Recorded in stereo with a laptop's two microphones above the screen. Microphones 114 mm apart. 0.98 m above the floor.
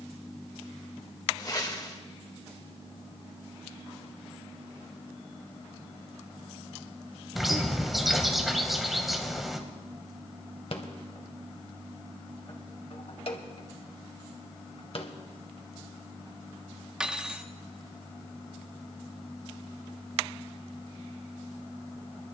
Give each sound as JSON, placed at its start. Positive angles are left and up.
{"t": 1.4, "sound": "a whoosh", "side_deg": 35, "distance_m": 1.7}
{"t": 7.3, "sound": "a bird", "side_deg": 0, "distance_m": 1.4}
{"t": 10.7, "sound": "a rattle", "side_deg": 55, "distance_m": 1.2}
{"t": 17.0, "sound": "cutlery clinking", "side_deg": -5, "distance_m": 1.0}